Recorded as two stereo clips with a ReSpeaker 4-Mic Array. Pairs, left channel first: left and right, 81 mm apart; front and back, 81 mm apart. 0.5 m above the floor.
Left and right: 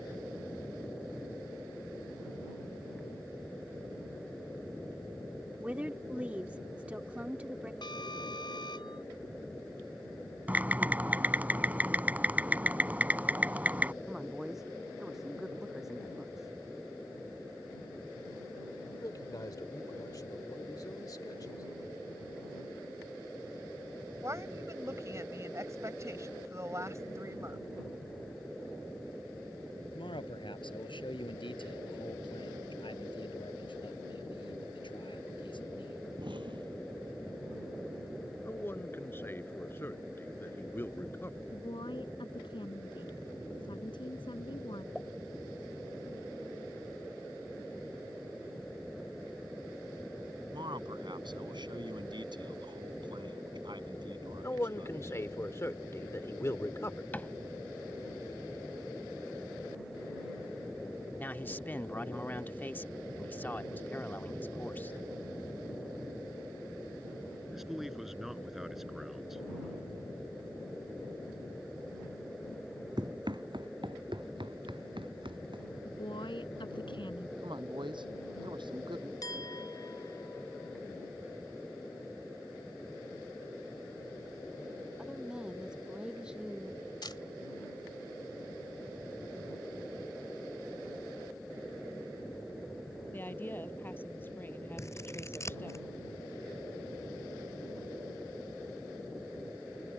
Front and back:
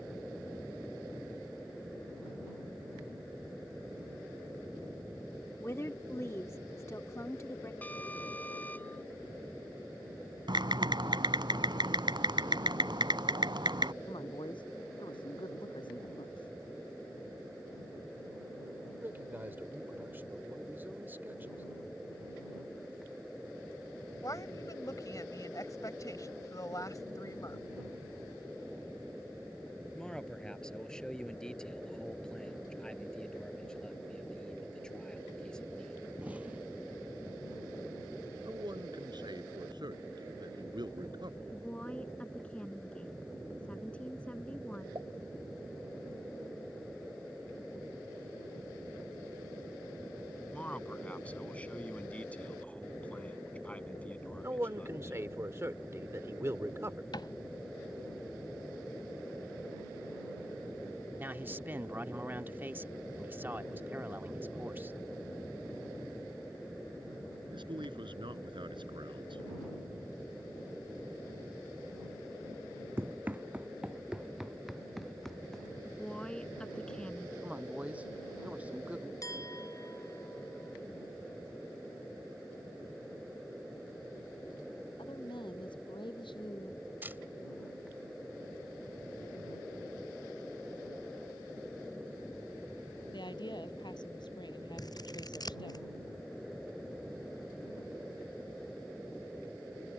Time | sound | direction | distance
5.6 | a woman speaking | 25° right | ?
7.8 | an alarm | 70° left | ?
10.5 | typing on a keyboard | 160° right | ?
14.0 | a woman speaking | 5° right | ?
18.9 | a man speaking | 120° left | ?
24.2 | a woman speaking | 40° right | ?
29.9 | a man speaking | 80° left | ?
36.2 | an explosion | 105° right | ?
38.4 | a man speaking | 150° left | ?
41.5 | a woman speaking | 75° left | ?
45.0 | a pop | 175° left | ?
50.5 | a man speaking | 75° right | ?
54.4 | a man speaking | 135° left | ?
57.1 | a cupboard door | 20° left | ?
61.2 | a man speaking | 135° left | ?
67.5 | a man speaking | 175° right | ?
73.0 | running footsteps | 120° right | ?
75.8 | a woman speaking | 80° left | ?
77.4 | a woman speaking | 105° right | ?
79.2 | a clink | 45° left | ?
85.0 | a woman speaking | 10° right | ?
87.0 | a camera shutter | 115° left | ?
93.1 | a woman speaking | 25° left | ?
94.8 | scissors | 35° left | ?